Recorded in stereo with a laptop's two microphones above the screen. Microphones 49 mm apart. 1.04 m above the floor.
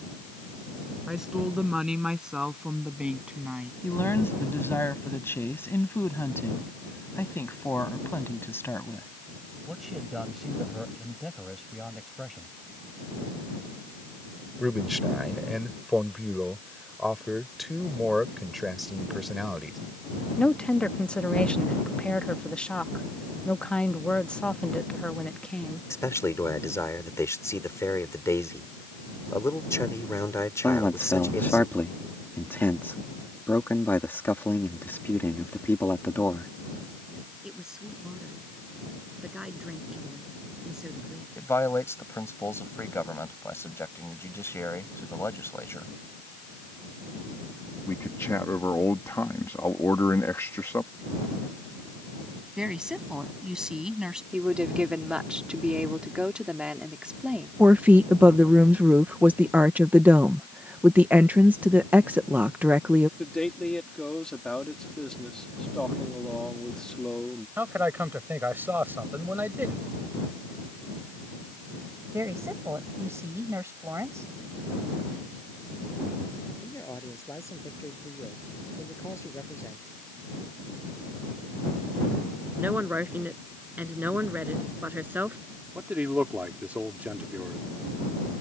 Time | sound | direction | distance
1.1 | a woman speaking | 10° right (ahead or behind) | ?
3.8 | a woman speaking | 50° left (ahead or behind) | ?
9.7 | a man speaking | centre (ahead or behind) | ?
14.6 | a man speaking | centre (ahead or behind) | ?
20.4 | a woman speaking | 20° left (ahead or behind) | ?
25.9 | a man speaking | 75° left (ahead or behind) | ?
30.6 | a man speaking | 45° left (ahead or behind) | ?
37.4 | a woman speaking | 15° right (ahead or behind) | ?
41.4 | a man speaking | 60° left (ahead or behind) | ?
47.9 | a man speaking | 70° left (ahead or behind) | ?
52.6 | a woman speaking | 15° right (ahead or behind) | ?
54.3 | a woman speaking | 20° right (ahead or behind) | ?
57.6 | a woman speaking | 35° right (ahead or behind) | ?
63.2 | a man speaking | 15° left (ahead or behind) | ?
67.6 | a man speaking | 40° right (ahead or behind) | ?
72.1 | a woman speaking | 70° right (ahead or behind) | ?
76.6 | a man speaking | 75° left (ahead or behind) | ?
82.6 | a woman speaking | 40° right (ahead or behind) | ?
85.8 | a man speaking | 35° right (ahead or behind) | ?